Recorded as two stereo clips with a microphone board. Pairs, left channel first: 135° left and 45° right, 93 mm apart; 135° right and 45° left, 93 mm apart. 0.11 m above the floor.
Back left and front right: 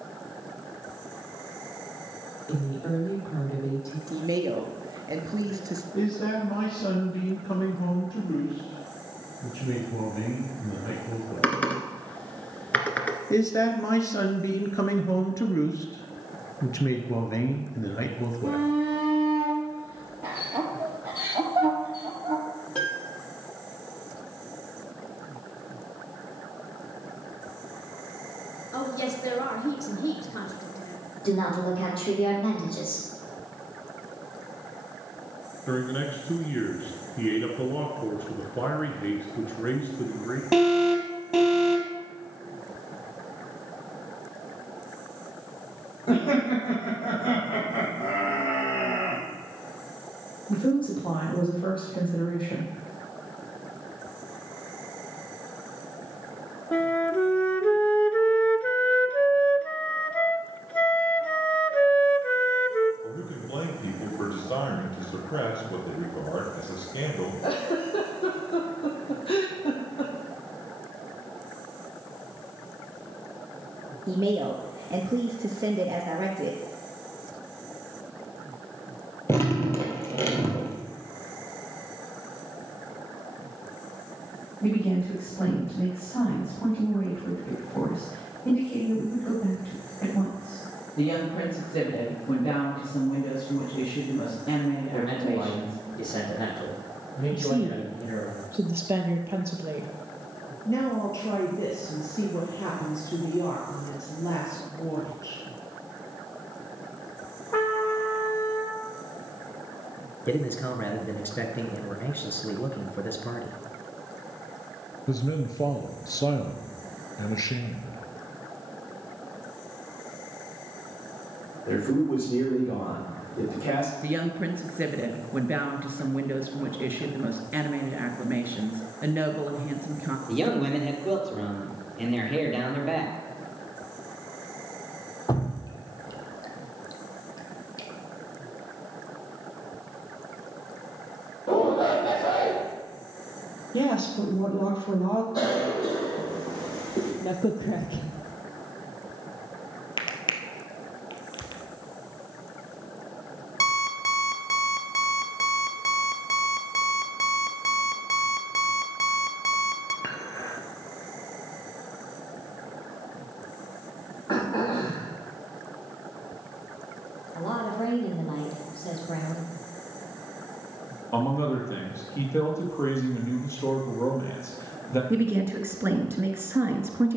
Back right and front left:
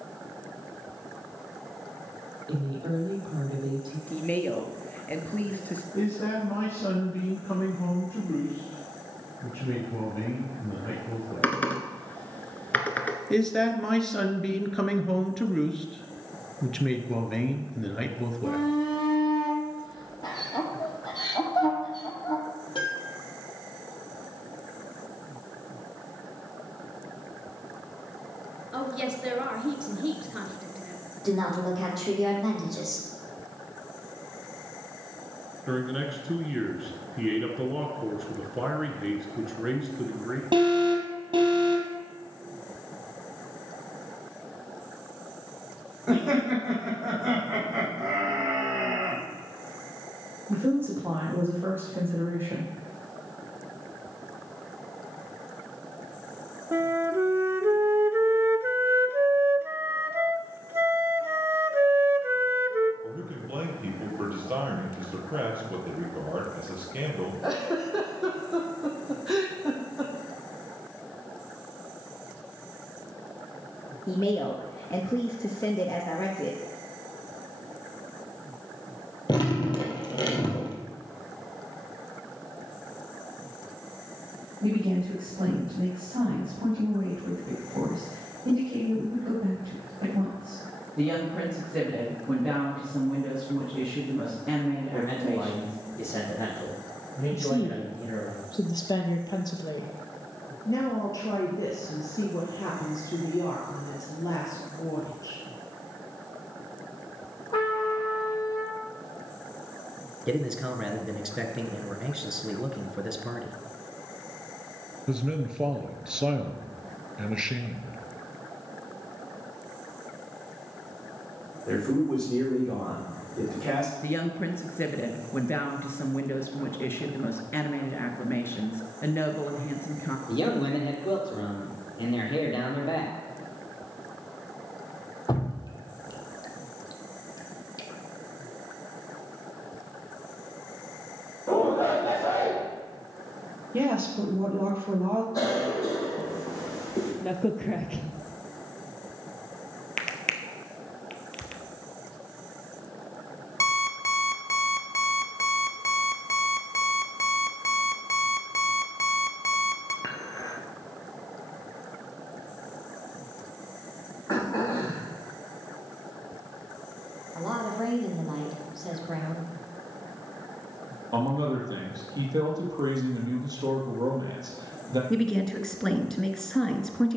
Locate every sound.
2.5 s a woman speaking: 80° left, 4.5 m
4.1 s a woman speaking: 70° right, 1.6 m
5.9 s a man speaking: 160° left, 4 m
11.4 s typing on a keyboard: 175° right, 1.4 m
13.3 s a man speaking: 145° left, 1.5 m
18.4 s a shout: 105° right, 2.5 m
22.8 s a piano: 150° right, 3 m
28.7 s a woman speaking: 120° left, 1.9 m
31.2 s a woman speaking: 135° left, 5 m
35.7 s a man speaking: 125° left, 1.7 m
40.5 s an alarm: 45° left, 2.5 m
46.1 s laughter: 130° left, 6.5 m
50.5 s a woman speaking: 110° left, 5 m
56.7 s a flute: 75° left, 0.6 m
63.0 s a man speaking: 110° left, 3 m
67.4 s a giggle: 130° left, 3 m
74.1 s a woman speaking: 90° right, 1.8 m
79.3 s dripping: 165° right, 2.5 m
84.6 s a woman speaking: 75° left, 6 m
91.0 s a woman speaking: 125° left, 5 m
94.9 s a man speaking: 165° left, 5 m
97.3 s a woman speaking: 105° right, 2 m
100.7 s a woman speaking: 175° right, 2.5 m
107.5 s a trumpet: 165° right, 3 m
110.3 s a man speaking: 115° left, 1.6 m
115.1 s a man speaking: 120° left, 1.5 m
121.7 s a man speaking: 140° left, 6 m
124.0 s a woman speaking: 95° right, 1.5 m
130.3 s a man speaking: 135° right, 3 m
135.3 s dripping: 175° right, 1.2 m
141.5 s a shout: 160° left, 3.5 m
143.7 s a woman speaking: 105° left, 3 m
145.3 s a cough: 175° left, 5 m
147.2 s a crack: 145° left, 1.3 m
153.6 s an alarm clock: 175° left, 1.1 m
160.0 s dishes clattering: 175° right, 1.5 m
164.3 s throat clearing: 175° left, 5 m
167.3 s a woman speaking: 130° left, 3.5 m
171.1 s a man speaking: 80° left, 2.5 m
175.1 s a woman speaking: 55° right, 1.5 m